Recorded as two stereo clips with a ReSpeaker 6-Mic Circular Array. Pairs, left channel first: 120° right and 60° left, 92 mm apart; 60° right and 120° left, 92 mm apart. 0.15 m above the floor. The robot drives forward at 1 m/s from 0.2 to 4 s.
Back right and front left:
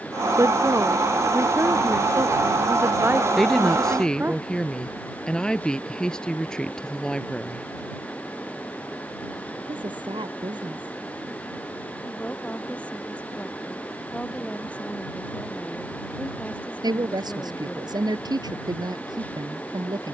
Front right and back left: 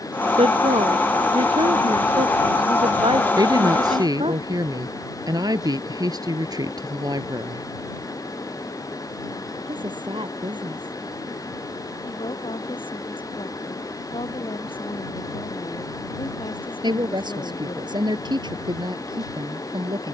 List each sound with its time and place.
0.4 s a woman speaking: 120° left; by 4.4 s 130° left
3.4 s a woman speaking: 150° left; by 7.7 s 160° left
9.7 s a woman speaking: 90° left
12.1 s a woman speaking: 45° right
16.8 s a woman speaking: 95° left